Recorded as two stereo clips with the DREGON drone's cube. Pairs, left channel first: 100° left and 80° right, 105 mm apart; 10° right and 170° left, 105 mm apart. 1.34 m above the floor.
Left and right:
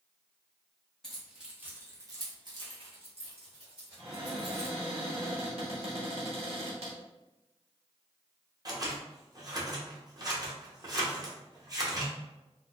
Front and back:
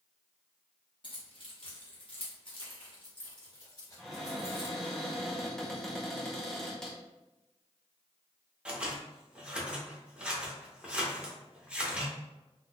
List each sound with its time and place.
1.0 s keys jangling: 15° left, 1.0 m; by 4.7 s 75° right, 1.8 m
4.0 s a cupboard door: 100° right, 1.1 m
8.7 s scissors: 115° right, 0.7 m